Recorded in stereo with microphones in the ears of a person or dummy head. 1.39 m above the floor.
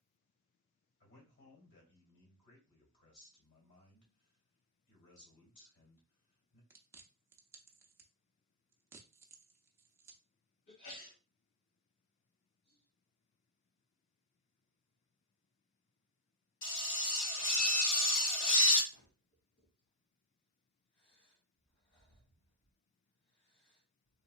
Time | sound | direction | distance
1.0 | a man speaking | 60° left (ahead or behind) | 2 m
6.7 | chewing | 15° right (ahead or behind) | 0.5 m
10.7 | a sneeze | 65° left (ahead or behind) | 2.5 m
12.6 | whispering | 45° left (ahead or behind) | 0.9 m
16.6 | a drill | 60° left (ahead or behind) | 2.5 m
18.9 | breathing | 45° left (ahead or behind) | 1.7 m